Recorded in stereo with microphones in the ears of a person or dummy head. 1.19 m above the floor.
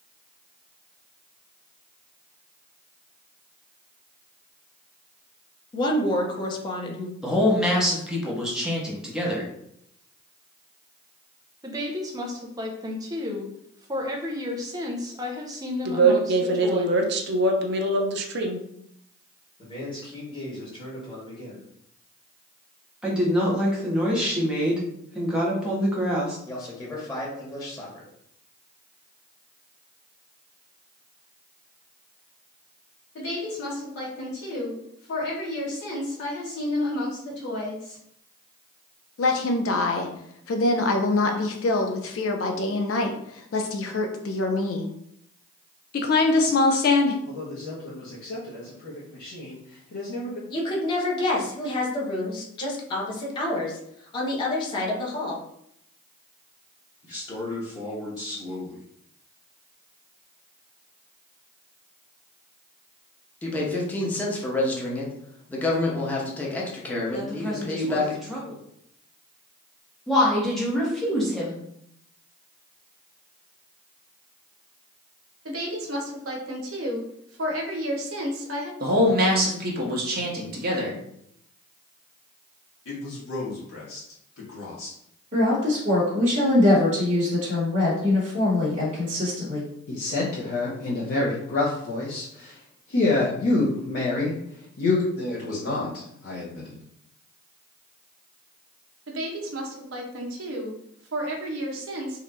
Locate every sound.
5.7 s a woman speaking: 30° left (ahead or behind), 0.7 m
7.2 s a man speaking: 5° right (ahead or behind), 1.2 m
11.6 s a woman speaking: 20° right (ahead or behind), 0.6 m
15.8 s a woman speaking: 65° right (ahead or behind), 0.7 m
19.6 s a man speaking: 30° left (ahead or behind), 1.5 m
23.0 s a woman speaking: 5° right (ahead or behind), 1.3 m
26.5 s a man speaking: 20° left (ahead or behind), 1.5 m
33.1 s a woman speaking: 75° left (ahead or behind), 1.6 m
39.2 s a woman speaking: 70° left (ahead or behind), 0.7 m
45.9 s a woman speaking: 55° left (ahead or behind), 0.6 m
47.2 s a man speaking: 70° left (ahead or behind), 1.3 m
50.5 s a woman speaking: 30° left (ahead or behind), 1.3 m
57.0 s a man speaking: 25° left (ahead or behind), 1.2 m
63.4 s a man speaking: 10° left (ahead or behind), 0.9 m
67.1 s a woman speaking: centre (ahead or behind), 1.3 m
70.1 s a woman speaking: centre (ahead or behind), 1.4 m
75.5 s a woman speaking: 75° right (ahead or behind), 1.1 m
78.8 s a man speaking: 50° right (ahead or behind), 1.1 m
82.8 s a man speaking: 85° left, 1.8 m
85.3 s a woman speaking: 45° right (ahead or behind), 1.8 m
89.9 s a man speaking: 60° left (ahead or behind), 0.9 m
95.1 s a man speaking: 85° left, 2 m
99.1 s a woman speaking: 80° right, 0.9 m